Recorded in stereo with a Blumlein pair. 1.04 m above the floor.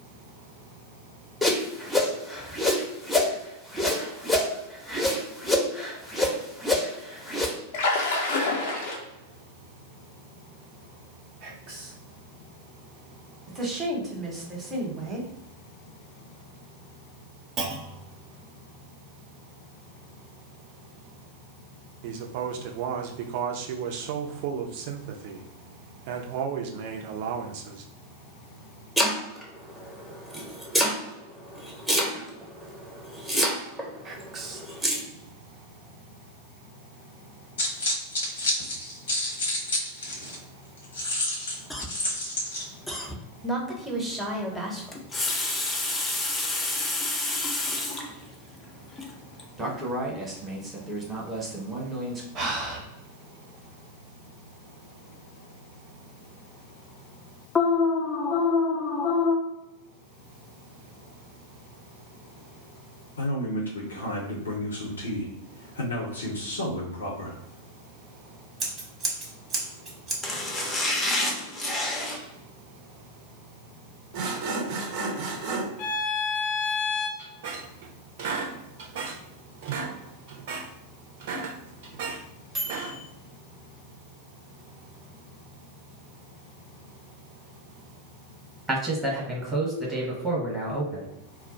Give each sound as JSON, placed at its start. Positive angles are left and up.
{"t": 1.4, "sound": "a whoosh", "azimuth_deg": 5, "distance_m": 0.9}
{"t": 7.7, "sound": "a splash", "azimuth_deg": 50, "distance_m": 0.6}
{"t": 11.4, "sound": "whispering", "azimuth_deg": -40, "distance_m": 0.6}
{"t": 13.5, "sound": "a woman speaking", "azimuth_deg": -15, "distance_m": 1.0}
{"t": 17.6, "sound": "a clunk", "azimuth_deg": -30, "distance_m": 0.8}
{"t": 22.0, "sound": "a man speaking", "azimuth_deg": -50, "distance_m": 0.6}
{"t": 29.0, "sound": "chopping", "azimuth_deg": 0, "distance_m": 1.0}
{"t": 34.0, "sound": "whispering", "azimuth_deg": -25, "distance_m": 0.7}
{"t": 37.6, "sound": "a dropped coin", "azimuth_deg": 65, "distance_m": 1.0}
{"t": 41.7, "sound": "a cough", "azimuth_deg": 5, "distance_m": 0.7}
{"t": 43.4, "sound": "a woman speaking", "azimuth_deg": 0, "distance_m": 1.0}
{"t": 44.9, "sound": "a running tap", "azimuth_deg": 15, "distance_m": 0.5}
{"t": 49.6, "sound": "a man speaking", "azimuth_deg": -15, "distance_m": 1.1}
{"t": 52.4, "sound": "breathing", "azimuth_deg": -30, "distance_m": 0.8}
{"t": 57.5, "sound": "an alarm", "azimuth_deg": 20, "distance_m": 0.6}
{"t": 63.2, "sound": "a man speaking", "azimuth_deg": 70, "distance_m": 0.8}
{"t": 68.6, "sound": "scissors", "azimuth_deg": -25, "distance_m": 1.0}
{"t": 70.2, "sound": "chopping", "azimuth_deg": 20, "distance_m": 0.7}
{"t": 74.1, "sound": "sawing", "azimuth_deg": -45, "distance_m": 0.7}
{"t": 75.8, "sound": "a violin", "azimuth_deg": 40, "distance_m": 0.7}
{"t": 77.2, "sound": "a squeak", "azimuth_deg": -55, "distance_m": 0.7}
{"t": 82.5, "sound": "a microwave", "azimuth_deg": -5, "distance_m": 1.0}
{"t": 88.7, "sound": "a man speaking", "azimuth_deg": 0, "distance_m": 1.2}